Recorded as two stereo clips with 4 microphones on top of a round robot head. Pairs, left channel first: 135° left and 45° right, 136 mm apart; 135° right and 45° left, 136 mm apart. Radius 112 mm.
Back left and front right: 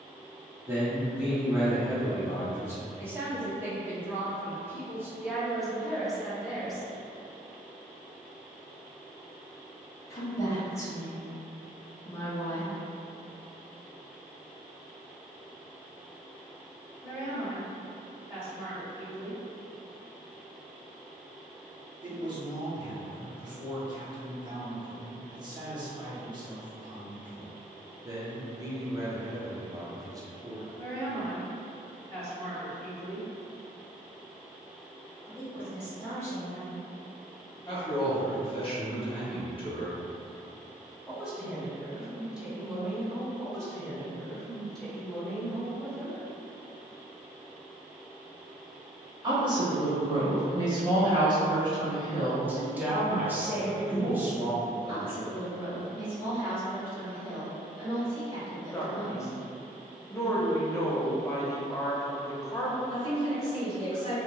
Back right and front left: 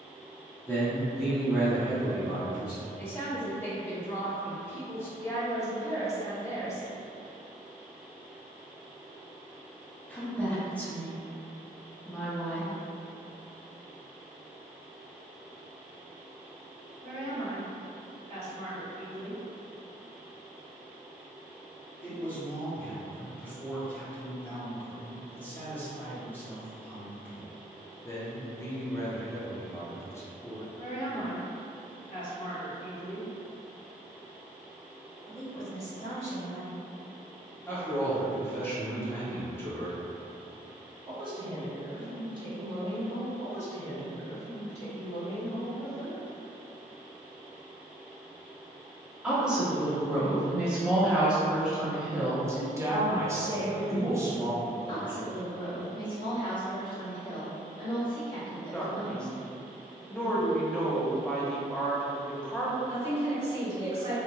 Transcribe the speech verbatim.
then leaning rather heavily on music. They sound as if they've been drawn from people's pianos in Paris and theirs. Come back to me, my wife. Where am I? Asked Margaret eagerly. It was long, however, before Captain Valancourt had satisfied himself upon the door. Then, leaning rather heavily on for support. Where am I? Asked Margaret eagerly. The leap was an astonishing one. After all her confession, her timing took her. What was preventing her from taking Lorraine home? What was preventing her from taking Lorraine home with her? Opposite Willow Grove, in a small house perched on a hill, was a downright stately dual swamp. Opposite Willow Grove, in a small house perched on a hill, an old sea captain lived Darkness. alone. Nor do we know by the art of the carver. Nothing can exceed the excitement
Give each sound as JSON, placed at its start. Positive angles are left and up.
{"t": 0.7, "sound": "a man speaking", "azimuth_deg": -90, "distance_m": 1.3}
{"t": 3.0, "sound": "a woman speaking", "azimuth_deg": -95, "distance_m": 1.1}
{"t": 5.2, "sound": "a woman speaking", "azimuth_deg": -135, "distance_m": 1.0}
{"t": 10.1, "sound": "a woman speaking", "azimuth_deg": 160, "distance_m": 0.7}
{"t": 17.0, "sound": "a woman speaking", "azimuth_deg": 30, "distance_m": 1.5}
{"t": 22.0, "sound": "a man speaking", "azimuth_deg": -70, "distance_m": 1.2}
{"t": 28.0, "sound": "a man speaking", "azimuth_deg": -85, "distance_m": 0.7}
{"t": 30.8, "sound": "a woman speaking", "azimuth_deg": -145, "distance_m": 1.9}
{"t": 35.3, "sound": "a woman speaking", "azimuth_deg": -155, "distance_m": 1.9}
{"t": 37.7, "sound": "a man speaking", "azimuth_deg": 160, "distance_m": 1.2}
{"t": 41.1, "sound": "a woman speaking", "azimuth_deg": 35, "distance_m": 1.2}
{"t": 43.4, "sound": "a woman speaking", "azimuth_deg": -140, "distance_m": 1.8}
{"t": 49.2, "sound": "a woman speaking", "azimuth_deg": -35, "distance_m": 1.5}
{"t": 52.5, "sound": "a woman speaking", "azimuth_deg": 15, "distance_m": 0.8}
{"t": 54.9, "sound": "a woman speaking", "azimuth_deg": -90, "distance_m": 1.4}
{"t": 58.7, "sound": "a man speaking", "azimuth_deg": 150, "distance_m": 0.7}
{"t": 62.9, "sound": "a woman speaking", "azimuth_deg": 100, "distance_m": 1.6}